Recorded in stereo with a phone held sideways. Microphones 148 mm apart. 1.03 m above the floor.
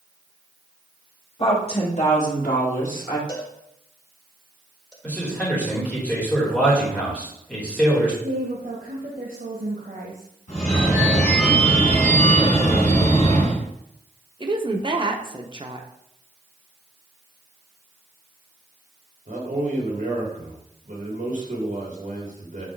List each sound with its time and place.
1.4 s a woman speaking: 45° left (ahead or behind), 2.5 m; by 3.2 s 70° left (ahead or behind), 2.0 m
3.3 s a cowbell: 30° left (ahead or behind), 1.9 m
5.0 s a man speaking: 10° left (ahead or behind), 3 m
8.2 s a woman speaking: 70° right (ahead or behind), 1.6 m
10.5 s a phone ringing: 50° left (ahead or behind), 3 m
14.4 s a woman speaking: 35° right (ahead or behind), 0.9 m
19.3 s a man speaking: 60° right (ahead or behind), 3 m